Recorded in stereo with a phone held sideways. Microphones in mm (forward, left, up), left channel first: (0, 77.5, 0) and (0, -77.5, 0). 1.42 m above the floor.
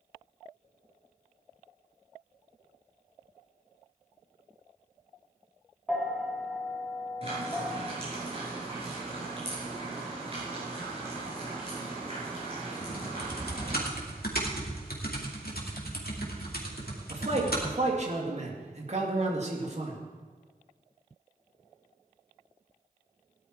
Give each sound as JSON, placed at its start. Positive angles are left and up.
{"t": 5.9, "sound": "a bell", "side_deg": -5, "distance_m": 2.5}
{"t": 7.2, "sound": "frying", "side_deg": -40, "distance_m": 6.5}
{"t": 12.8, "sound": "typing on a keyboard", "side_deg": 80, "distance_m": 2.5}
{"t": 17.1, "sound": "a man speaking", "side_deg": -45, "distance_m": 2.5}